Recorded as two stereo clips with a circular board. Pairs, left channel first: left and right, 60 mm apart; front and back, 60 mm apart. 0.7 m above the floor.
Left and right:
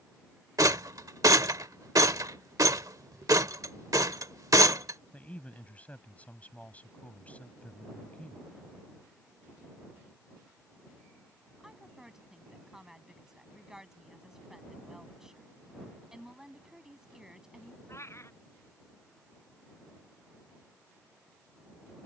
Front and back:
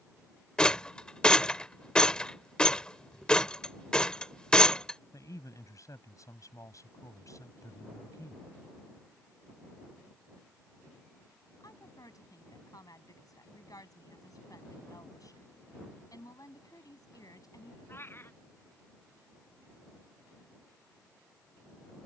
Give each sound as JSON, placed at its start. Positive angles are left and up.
{"t": 0.6, "sound": "a rattle", "azimuth_deg": -75}
{"t": 5.1, "sound": "a man speaking", "azimuth_deg": 25}
{"t": 11.6, "sound": "a woman speaking", "azimuth_deg": -10}
{"t": 17.9, "sound": "a cat meowing", "azimuth_deg": 50}